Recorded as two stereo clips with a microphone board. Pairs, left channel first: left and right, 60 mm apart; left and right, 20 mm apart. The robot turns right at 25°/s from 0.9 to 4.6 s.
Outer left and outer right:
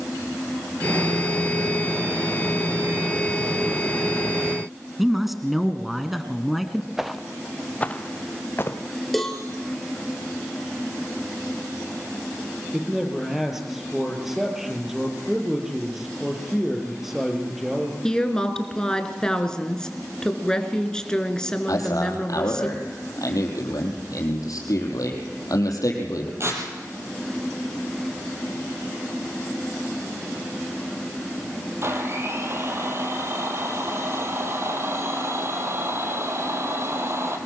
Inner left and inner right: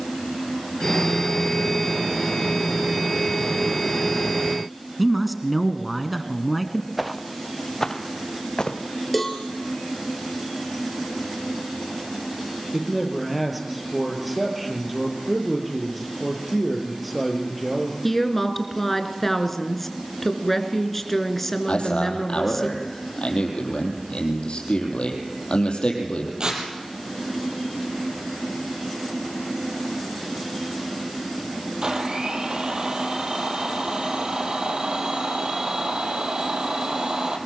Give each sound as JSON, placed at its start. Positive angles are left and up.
{"t": 5.0, "sound": "a man speaking", "side_deg": 0, "distance_m": 1.4}
{"t": 7.0, "sound": "footsteps", "side_deg": -5, "distance_m": 1.3}
{"t": 9.1, "sound": "a cowbell", "side_deg": 5, "distance_m": 2.0}
{"t": 12.7, "sound": "a man speaking", "side_deg": -5, "distance_m": 4.0}
{"t": 18.0, "sound": "a woman speaking", "side_deg": 10, "distance_m": 2.5}
{"t": 21.7, "sound": "a man speaking", "side_deg": 70, "distance_m": 4.5}
{"t": 26.4, "sound": "tearing paper", "side_deg": -45, "distance_m": 5.0}
{"t": 31.8, "sound": "a blender", "side_deg": -45, "distance_m": 2.5}